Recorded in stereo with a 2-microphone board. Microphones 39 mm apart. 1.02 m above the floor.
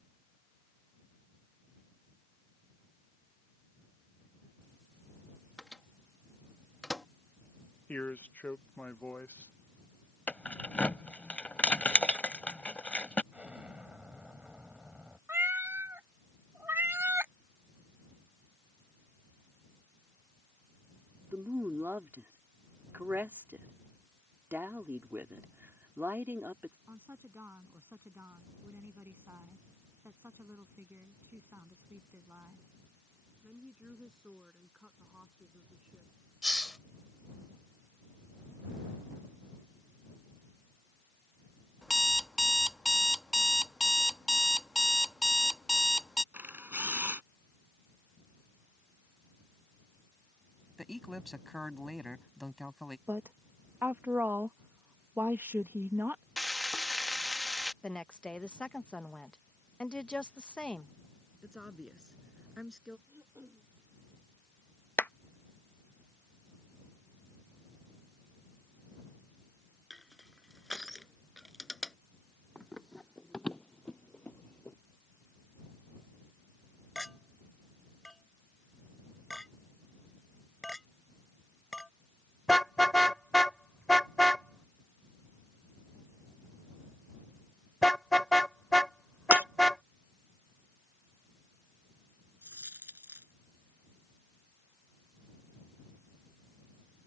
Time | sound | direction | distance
5.6 | a microwave | 15° left (ahead or behind) | ?
7.9 | a man speaking | 40° left (ahead or behind) | ?
10.3 | keys jangling | 35° left (ahead or behind) | ?
13.3 | an explosion | 35° right (ahead or behind) | ?
15.3 | a cat meowing | 75° right (ahead or behind) | ?
21.3 | a woman speaking | 60° right (ahead or behind) | ?
26.9 | a woman speaking | 85° right | ?
33.4 | a woman speaking | 20° right (ahead or behind) | ?
36.4 | a hiss | 20° right (ahead or behind) | ?
41.8 | an alarm clock | centre (ahead or behind) | ?
46.3 | a camera shutter | 60° right (ahead or behind) | ?
50.8 | a man speaking | 10° right (ahead or behind) | ?
53.1 | a woman speaking | 65° right (ahead or behind) | ?
56.4 | frying | 5° left (ahead or behind) | ?
57.8 | a woman speaking | 25° left (ahead or behind) | ?
61.4 | a woman speaking | 20° right (ahead or behind) | ?
63.1 | throat clearing | 75° right (ahead or behind) | ?
65.0 | a clap | 55° left (ahead or behind) | ?
69.9 | crushing | centre (ahead or behind) | ?
72.5 | running footsteps | 5° left (ahead or behind) | ?
77.0 | a clink | 10° left (ahead or behind) | ?
82.5 | a car horn | 15° left (ahead or behind) | ?
89.3 | breaking glass | 60° right (ahead or behind) | ?
92.4 | a dropped coin | 70° right (ahead or behind) | ?